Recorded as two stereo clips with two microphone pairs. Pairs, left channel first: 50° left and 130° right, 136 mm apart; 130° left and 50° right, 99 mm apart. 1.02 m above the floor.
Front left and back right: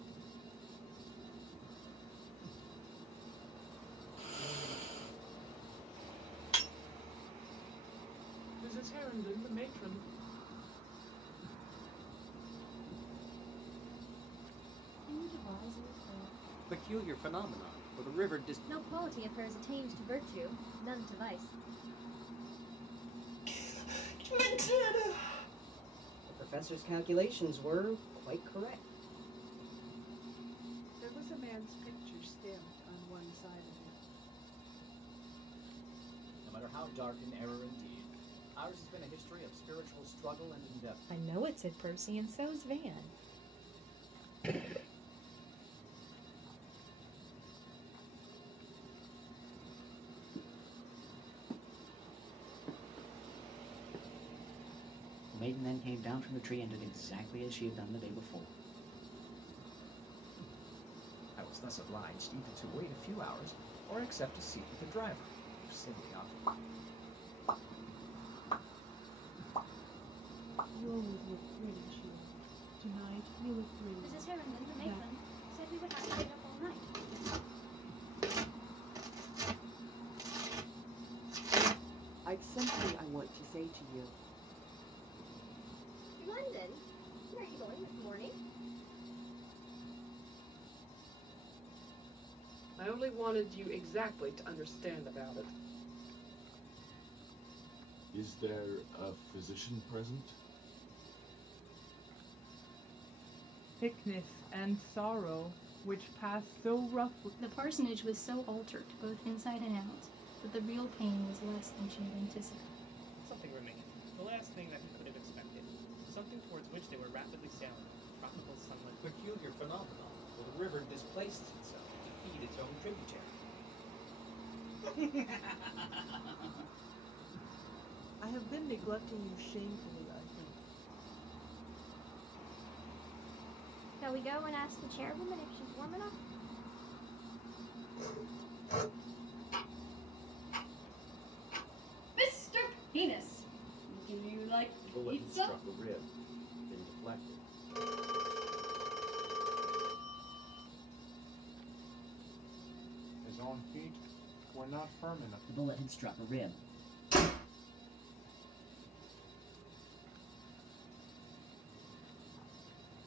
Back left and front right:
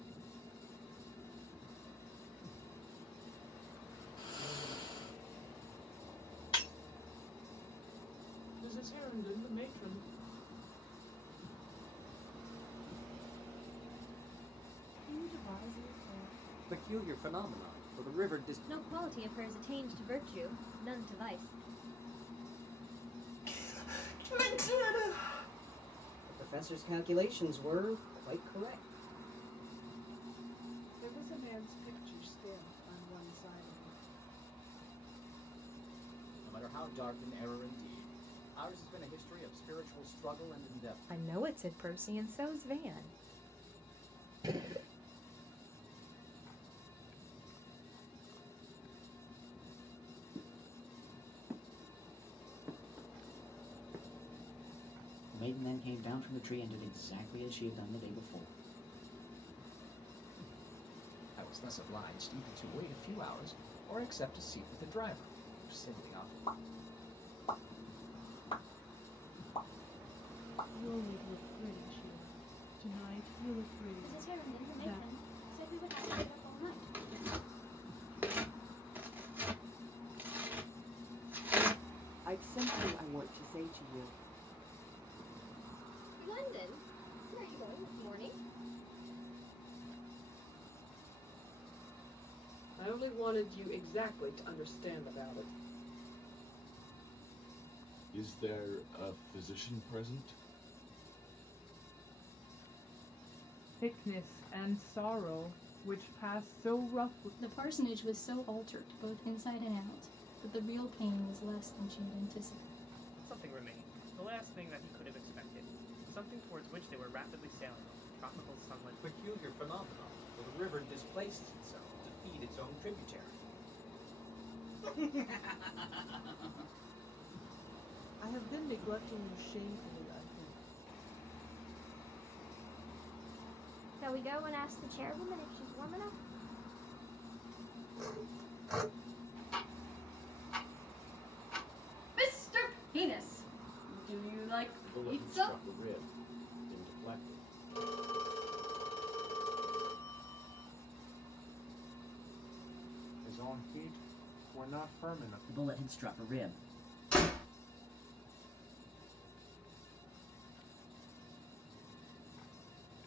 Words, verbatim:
This is Herondon, the matron. Who devises that peculiar phenomenon for the river dis- No quality of hers attains to virtue, none to vice. The professor's calculations were quite correct. There was a man's picture stamped on one side of it. No matter how dark an error indeed, ours has been a history of spiritual struggle and endeavor. I know it, said Percy, and so's Van. The maiden then came down from the tree and did exactly as she had done the day before. I was thus obliged either to wait a few hours or accept a seat with the driver, who civilly offered. You always look pretty, Sheila. Tonight, you look pretty. Missus Herondon, the matron, that... said we would have to sit up all night. I've something I want to say to you. London? Where are you going this morning? I only wanted you exactly to understand about it. Is there a physician present? Sickness and sorrow, which passed so roughly. The parsonage was so altered, both inside and out, that the real pain was less than she had anticipated. Something remained, the last thing that he could have expected, something towards which they were rapidly sailing, tropical sunlit. Peculiar phenomenon, where the river displaces itself to feed its own tributary. I have been neglecting you shamefully, I think. Shall we go and ask the chairwoman if she's warm enough? Mister Penis, do you like pizza? The bullet struck the rib, then deflected. His own feet were not firm enough. The bullet had struck a rib.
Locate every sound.
4.2 s snoring: 90° left, 1.1 m
6.5 s breaking glass: 100° left, 1.9 m
8.6 s a woman speaking: 155° left, 1.3 m
15.1 s a woman speaking: 100° left, 1.9 m
16.7 s a man speaking: 45° right, 0.6 m
18.7 s a woman speaking: 105° right, 0.5 m
23.5 s a sneeze: 70° left, 1.1 m
26.3 s a man speaking: 75° right, 0.7 m
31.0 s a woman speaking: 135° left, 1.3 m
36.4 s a man speaking: 170° left, 1.2 m
41.1 s a woman speaking: 115° right, 0.6 m
44.4 s a gunshot: 25° right, 0.6 m
50.4 s footsteps: 30° left, 1.8 m; by 54.1 s 95° right, 1.1 m
55.3 s a man speaking: 140° left, 1.4 m
61.4 s a man speaking: 110° left, 0.8 m
66.5 s a pop: 105° left, 1.7 m
70.8 s a woman speaking: 160° right, 1.0 m
74.0 s a woman speaking: 145° left, 1.4 m
75.9 s tearing paper: 95° right, 0.7 m
82.2 s a woman speaking: 75° right, 0.6 m
86.2 s a woman speaking: 115° left, 1.4 m
92.8 s a woman speaking: 145° left, 1.3 m
98.1 s a man speaking: 105° left, 1.8 m
103.8 s a woman speaking: 115° left, 0.5 m
107.4 s a woman speaking: 150° left, 1.1 m
113.2 s a man speaking: 125° right, 0.7 m
119.0 s a man speaking: 55° left, 1.4 m
124.8 s laughter: 110° left, 1.7 m
128.2 s a woman speaking: 105° left, 0.7 m
134.0 s a woman speaking: 10° right, 0.8 m
138.0 s sawing: 35° left, 1.4 m
139.5 s ticking: 45° left, 0.7 m
142.2 s a shout: 30° left, 1.6 m
144.8 s a man speaking: 120° left, 1.4 m
147.7 s a phone ringing: 145° left, 1.3 m
153.2 s a man speaking: 100° left, 1.3 m
155.5 s a man speaking: 30° left, 1.6 m
157.1 s a door slam: 50° left, 1.1 m